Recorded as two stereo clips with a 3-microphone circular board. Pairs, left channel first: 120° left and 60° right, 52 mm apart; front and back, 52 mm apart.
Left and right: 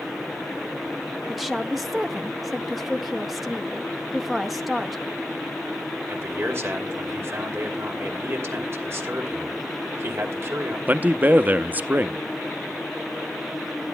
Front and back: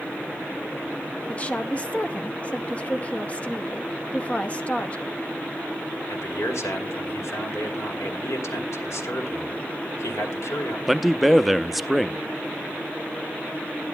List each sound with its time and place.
1.3 s a woman speaking: 30° left, 1.0 m
6.1 s a man speaking: 25° right, 2.5 m
10.9 s a man speaking: 95° right, 0.5 m